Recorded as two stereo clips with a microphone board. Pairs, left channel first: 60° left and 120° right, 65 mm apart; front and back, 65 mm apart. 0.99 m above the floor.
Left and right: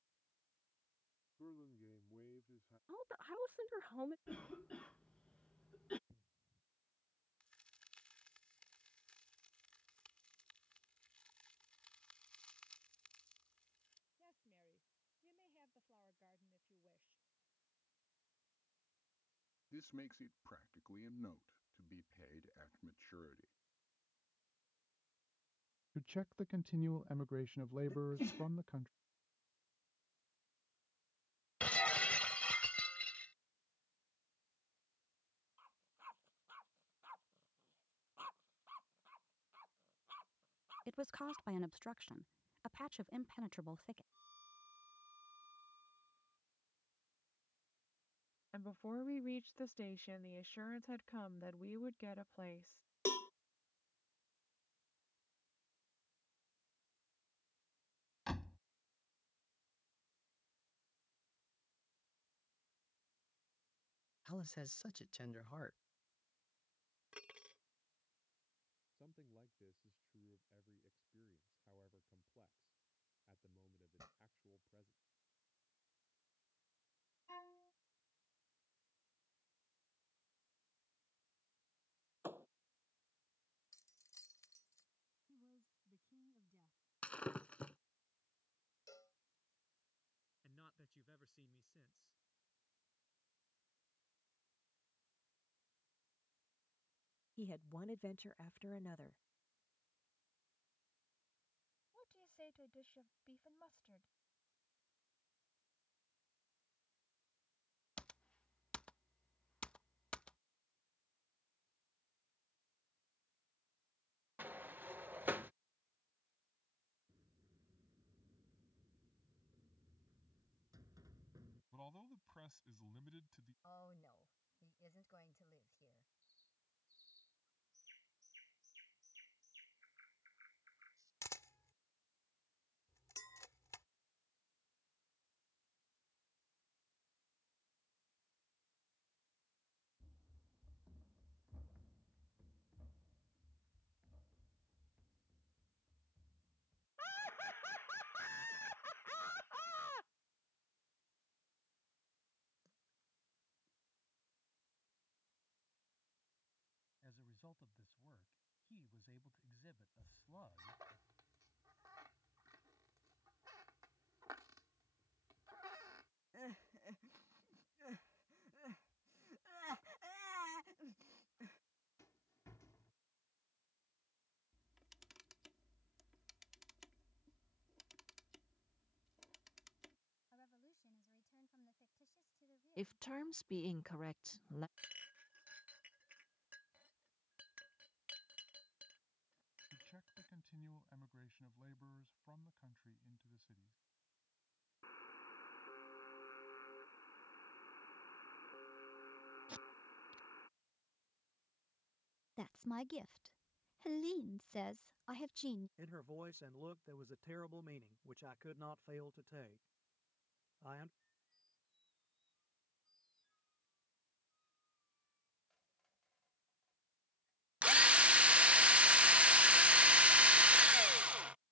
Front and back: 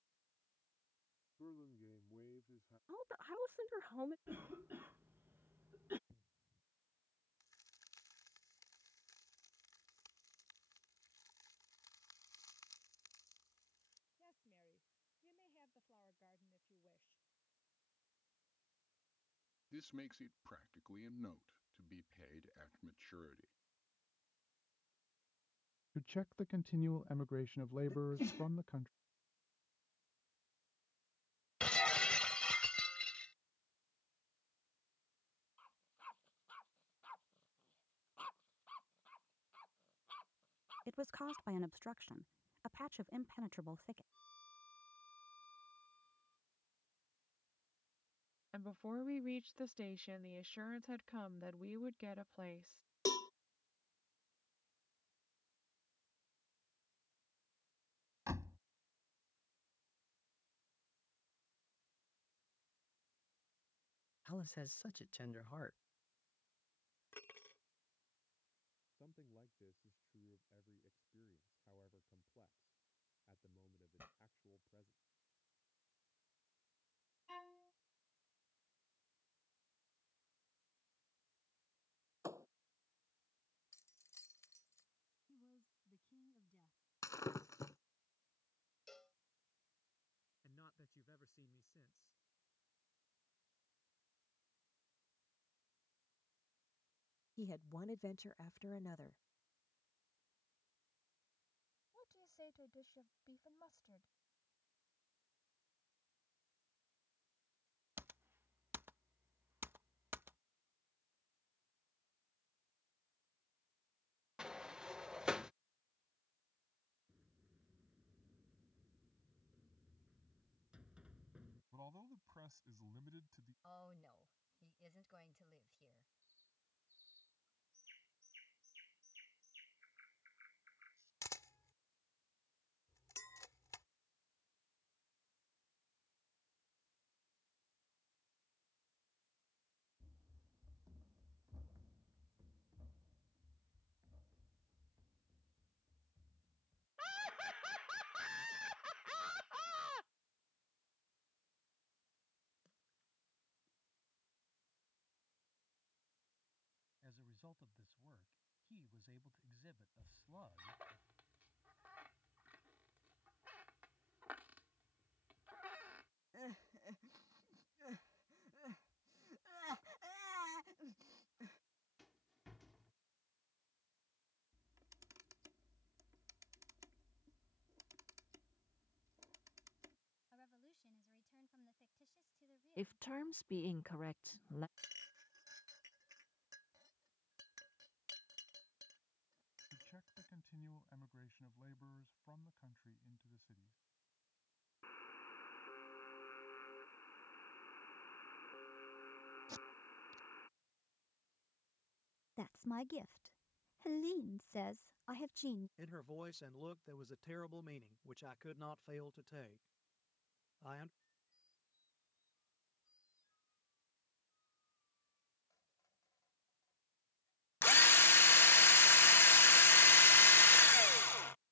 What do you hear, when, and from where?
1.4 s a man speaking: 15° left
2.9 s a woman speaking: 160° right
4.3 s a cough: 130° left
6.1 s an explosion: 145° right
7.4 s a crack: 10° right
14.2 s a woman speaking: 55° right
19.7 s a man speaking: 95° left
25.9 s a man speaking: 55° right
27.9 s a sneeze: 25° left
31.6 s breaking glass: 45° left
35.6 s a dog barking: 65° right
40.9 s a woman speaking: straight behind
44.1 s a violin: 70° right
48.5 s a woman speaking: 110° left
53.0 s a cowbell: 15° left
58.3 s a door slam: 145° left
64.2 s a man speaking: 5° left
67.1 s cutlery clinking: 50° right
69.0 s a man speaking: 45° right
74.0 s a pop: 125° right
77.3 s a violin: 90° left
82.2 s a thud: 165° right
83.7 s keys jangling: 35° left
85.3 s a woman speaking: 65° right
87.0 s breaking glass: 5° right
88.9 s a cowbell: 85° left
90.4 s a man speaking: 35° right
97.4 s a woman speaking: 10° left
101.9 s a woman speaking: 10° right
108.0 s typing on a keyboard: 130° left
114.4 s a sliding door: 110° right
117.1 s a sliding door: 105° right
121.7 s a man speaking: 160° left
123.6 s a woman speaking: 95° left
126.2 s a bird: 140° right
131.2 s a camera shutter: 30° left
133.2 s a clink: 40° left
140.0 s running footsteps: 175° left
147.0 s laughter: 105° left
152.7 s a splash: 105° right
157.0 s a man speaking: 120° left
160.0 s a squeak: 120° right
166.3 s crying: 160° right
172.0 s a rattle: 90° left
174.5 s a camera shutter: 155° left
180.3 s a woman speaking: 90° left
182.8 s a woman speaking: straight ahead
184.8 s a clink: 175° left
189.7 s a man speaking: 50° right
194.8 s a buzzer: 45° left
199.5 s tape being pulled: 175° left
202.4 s a woman speaking: 10° right
205.8 s a man speaking: 90° right
211.0 s a squeak: 20° right
217.6 s a drill: 50° right